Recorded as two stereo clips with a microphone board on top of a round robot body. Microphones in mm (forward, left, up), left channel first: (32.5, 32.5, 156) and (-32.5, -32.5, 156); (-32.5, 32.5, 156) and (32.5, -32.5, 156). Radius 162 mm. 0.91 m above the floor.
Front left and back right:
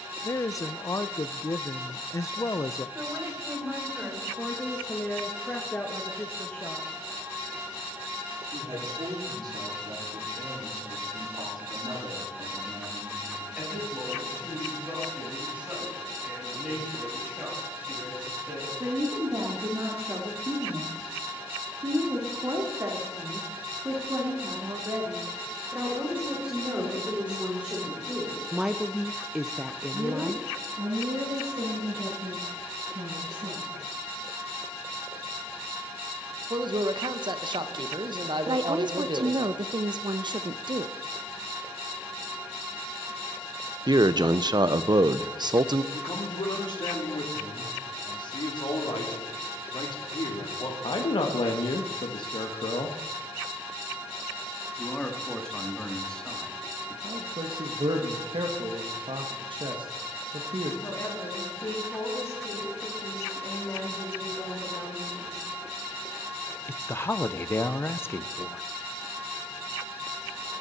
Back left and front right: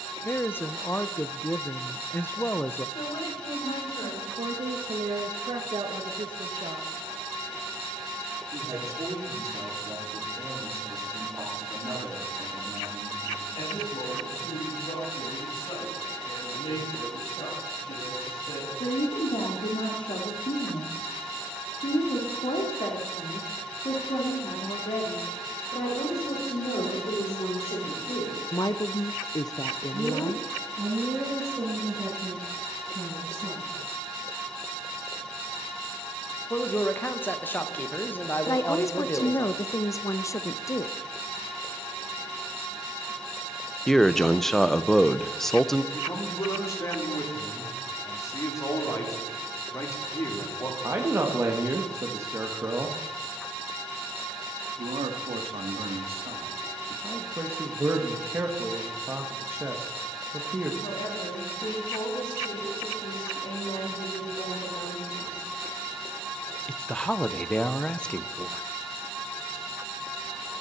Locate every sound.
0.2 s a man speaking: 75° left, 0.8 m
3.0 s a woman speaking: 155° left, 4.5 m
4.4 s a woman speaking: 25° right, 1.8 m
8.5 s a man speaking: 100° right, 10 m
13.6 s a man speaking: 150° left, 10 m
18.8 s a woman speaking: 170° left, 2 m
25.7 s a woman speaking: 150° left, 5 m
28.5 s a woman speaking: 145° left, 0.8 m
29.9 s a woman speaking: 95° right, 8 m
36.5 s a man speaking: 160° right, 1.4 m
38.5 s a woman speaking: 170° right, 0.6 m
43.9 s a man speaking: 140° right, 0.8 m
45.9 s a man speaking: 80° left, 3 m
50.8 s a man speaking: 15° left, 1.3 m
54.8 s a man speaking: 35° right, 1.6 m
57.0 s a man speaking: 110° right, 1.5 m
60.8 s a woman speaking: 105° left, 10 m
66.7 s a woman speaking: 70° left, 0.8 m